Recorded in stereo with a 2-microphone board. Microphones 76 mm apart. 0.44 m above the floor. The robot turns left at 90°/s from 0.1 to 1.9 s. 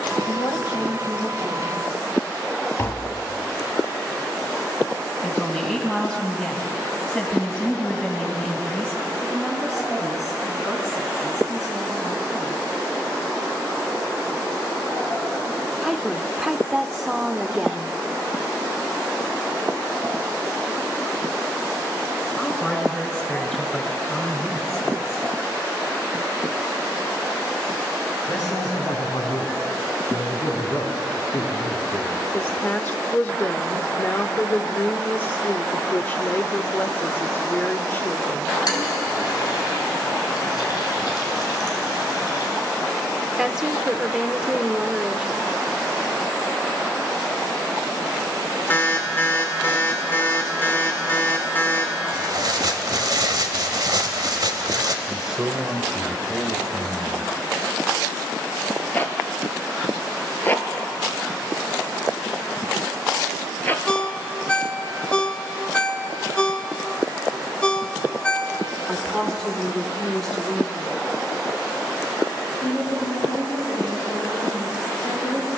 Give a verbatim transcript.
It's only eight miles from Ghent, said Knudsen, who had been making inquiries. The number of studies of both sexes continue to occur. Piper, pipe that song again. How far did your experience with like common units? This is what it was doing. His task was done, now for the dreamless sleep which lay reflected his wearied children. Answers for urbanity and moderation. And so on to the whole family.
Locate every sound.
0.3 s a woman speaking: 105° left, 2.5 m; by 1.8 s 40° right, 2.5 m
2.8 s tapping: 35° left (ahead or behind), 2 m
5.2 s a woman speaking: 10° left (ahead or behind), 3 m
9.2 s a woman speaking: centre (ahead or behind), 3.5 m
15.8 s a woman speaking: 5° right (ahead or behind), 0.7 m
22.4 s a man speaking: 15° left (ahead or behind), 4.5 m
28.3 s a man speaking: 55° left (ahead or behind), 4.5 m
32.3 s a woman speaking: 25° left (ahead or behind), 0.9 m
38.7 s a toilet flushing: 55° left (ahead or behind), 3 m
43.4 s a woman speaking: 10° right (ahead or behind), 0.8 m
48.7 s an alarm: 30° left (ahead or behind), 2.5 m
52.1 s tearing paper: 60° right (ahead or behind), 1.3 m
55.1 s a man speaking: 10° right (ahead or behind), 1.6 m
59.0 s a zipper: 25° left (ahead or behind), 1.5 m
63.9 s a ringtone: 15° left (ahead or behind), 0.8 m
68.9 s a woman speaking: 5° left (ahead or behind), 1.4 m
72.6 s a woman speaking: 55° left (ahead or behind), 7 m